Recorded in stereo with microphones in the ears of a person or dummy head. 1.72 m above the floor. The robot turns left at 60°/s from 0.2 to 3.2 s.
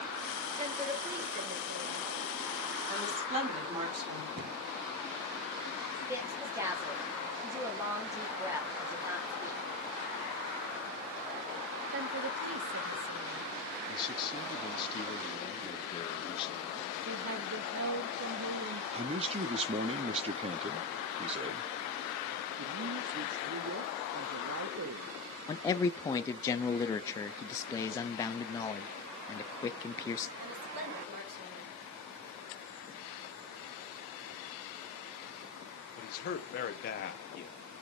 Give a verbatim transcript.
Consider please, Miss Miller. I'm a splendid marksman. Bix was dazzled. He drew a long, deep breath and did not speak. And for the peace of the scene. He succeeded in stealing the language of their Jerusalem. He had withheld from me. I missed you this morning, Mister Canton, he said. The news reached New York on July third. On every point of general literature, he displays unbounded knowledge and a quick and piercing. But he's hurt very bad. Yeah.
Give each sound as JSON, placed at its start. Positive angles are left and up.
{"t": 0.6, "sound": "a woman speaking", "azimuth_deg": 15, "distance_m": 4.0}
{"t": 2.9, "sound": "a woman speaking", "side_deg": -50, "distance_m": 4.5}
{"t": 4.4, "sound": "a cupboard door", "side_deg": -65, "distance_m": 1.2}
{"t": 6.1, "sound": "a woman speaking", "side_deg": -15, "distance_m": 1.8}
{"t": 11.9, "sound": "a woman speaking", "side_deg": -60, "distance_m": 0.8}
{"t": 13.9, "sound": "a man speaking", "side_deg": 30, "distance_m": 0.9}
{"t": 17.0, "sound": "a woman speaking", "side_deg": -65, "distance_m": 0.9}
{"t": 18.9, "sound": "a man speaking", "side_deg": -35, "distance_m": 0.9}
{"t": 22.6, "sound": "a man speaking", "side_deg": -70, "distance_m": 0.6}
{"t": 25.5, "sound": "a man speaking", "side_deg": 15, "distance_m": 0.7}
{"t": 30.4, "sound": "a woman speaking", "side_deg": -45, "distance_m": 4.0}
{"t": 36.0, "sound": "a man speaking", "side_deg": 50, "distance_m": 1.3}